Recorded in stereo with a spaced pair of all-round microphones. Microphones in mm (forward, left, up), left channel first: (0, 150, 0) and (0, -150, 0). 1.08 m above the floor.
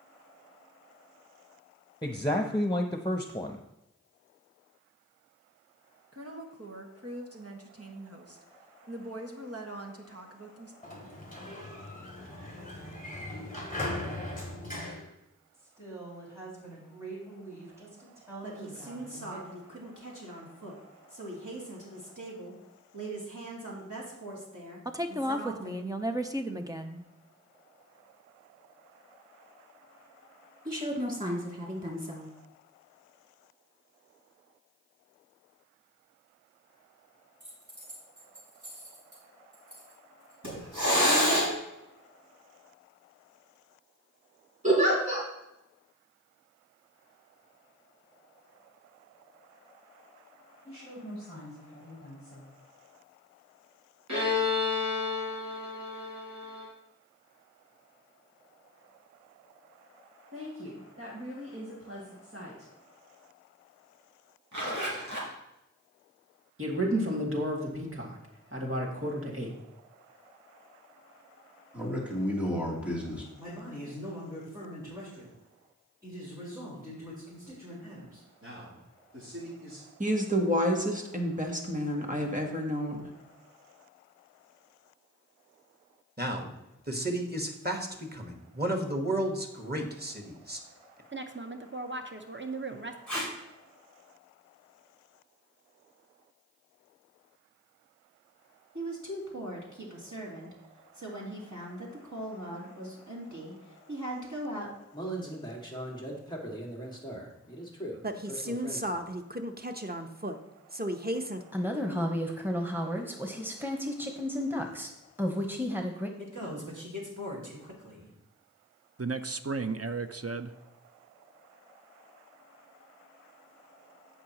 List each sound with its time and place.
2.0 s a man speaking: 15° left (ahead or behind), 0.6 m
6.1 s a woman speaking: 50° right (ahead or behind), 1.5 m
10.8 s a sliding door: 25° left (ahead or behind), 1.9 m
15.5 s a woman speaking: 10° right (ahead or behind), 5.5 m
18.4 s a woman speaking: 80° right, 3 m
24.9 s a woman speaking: 10° right (ahead or behind), 0.7 m
30.6 s a woman speaking: 30° right (ahead or behind), 2.5 m
37.4 s keys jangling: 80° right, 4 m
40.4 s a hiss: 80° right, 5 m
44.6 s a giggle: 25° right (ahead or behind), 4 m
50.6 s a woman speaking: 25° left (ahead or behind), 5.5 m
54.1 s a violin: 65° right (ahead or behind), 4 m
60.3 s a woman speaking: 45° right (ahead or behind), 1.9 m
64.5 s a zipper: 75° right (ahead or behind), 3.5 m
66.6 s a man speaking: 45° right (ahead or behind), 2 m
71.7 s a man speaking: 5° right (ahead or behind), 3 m
73.4 s a man speaking: 10° right (ahead or behind), 4 m
78.4 s a man speaking: 40° right (ahead or behind), 3.5 m
80.0 s a woman speaking: 25° right (ahead or behind), 1.2 m
86.2 s a man speaking: 30° right (ahead or behind), 1.4 m
91.1 s a woman speaking: 40° right (ahead or behind), 0.7 m
93.1 s tape being pulled: 5° left (ahead or behind), 5.5 m
98.8 s a woman speaking: 70° right (ahead or behind), 2.5 m
104.9 s a man speaking: 15° left (ahead or behind), 2 m
108.0 s a woman speaking: 30° right (ahead or behind), 0.8 m
111.5 s a woman speaking: 5° right (ahead or behind), 1.0 m
116.2 s a man speaking: 85° right, 3 m
119.0 s a man speaking: 50° right (ahead or behind), 0.5 m